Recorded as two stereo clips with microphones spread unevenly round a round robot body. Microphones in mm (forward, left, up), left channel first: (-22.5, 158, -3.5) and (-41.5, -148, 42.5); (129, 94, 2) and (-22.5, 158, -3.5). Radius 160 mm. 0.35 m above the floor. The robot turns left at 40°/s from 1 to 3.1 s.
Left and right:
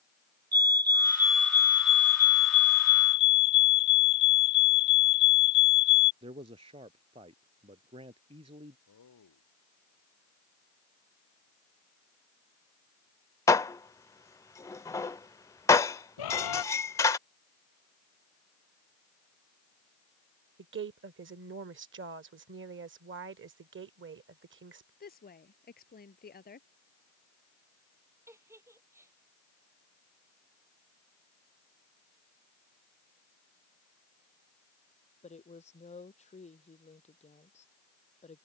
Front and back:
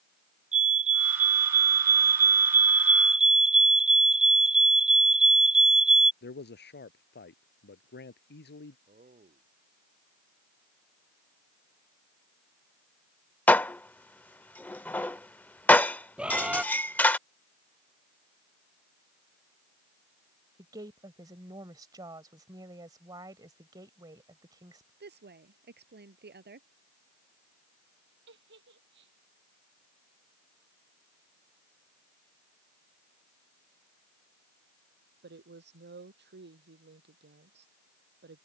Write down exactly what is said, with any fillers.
There was a sharp fight, but Grant easily... Oh. The gape of his enormous jaws was nearly as wide as the gateway of the king's... This way, explained the other. But it was no tree he leant against, but a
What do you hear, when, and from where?
0.5 s a fire alarm: 155° right; by 6.1 s 120° left
6.2 s a man speaking: 20° right
8.9 s a man speaking: 120° left
13.5 s dishes clattering: 45° left
16.2 s a bird: 75° left
20.6 s a woman speaking: 140° right
25.0 s a woman speaking: 150° left
28.3 s a giggle: 175° right
35.2 s a woman speaking: 155° left